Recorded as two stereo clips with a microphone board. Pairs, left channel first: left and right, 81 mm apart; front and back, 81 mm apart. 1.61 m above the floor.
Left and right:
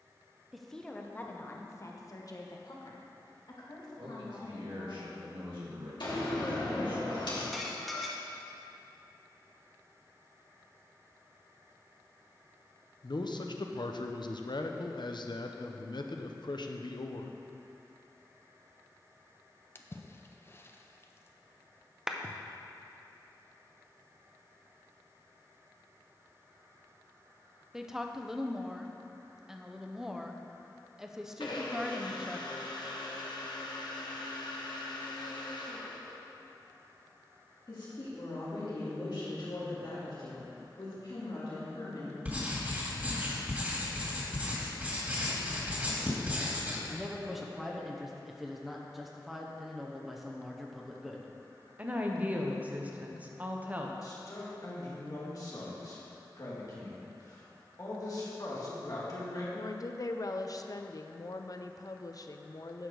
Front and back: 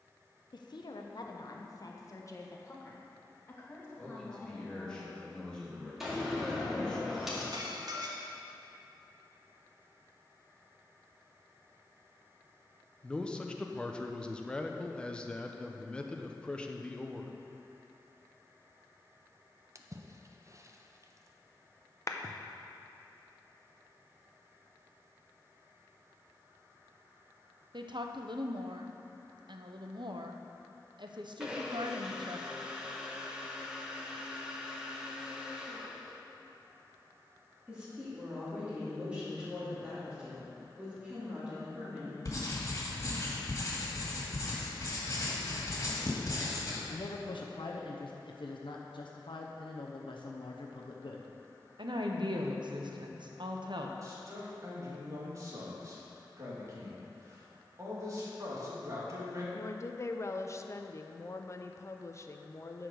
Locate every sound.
0.5 s a woman speaking: straight ahead, 0.7 m; by 5.0 s 65° left, 2.5 m
4.0 s a man speaking: 80° right, 2.5 m
6.0 s a door slam: 95° left, 2 m
7.5 s dishes clattering: straight behind, 1.2 m
13.0 s a man speaking: 75° left, 0.7 m
19.8 s a splash: 140° left, 0.6 m
22.1 s a clap: 10° right, 0.7 m
27.7 s a woman speaking: 175° right, 0.7 m
31.4 s a blender: 100° left, 1.2 m
37.7 s a woman speaking: 105° left, 2.5 m
42.2 s writing: 30° right, 2.0 m
46.9 s a man speaking: straight ahead, 0.8 m
51.8 s a woman speaking: 160° right, 0.9 m
54.0 s a man speaking: 130° left, 2 m
59.5 s a woman speaking: 50° left, 0.6 m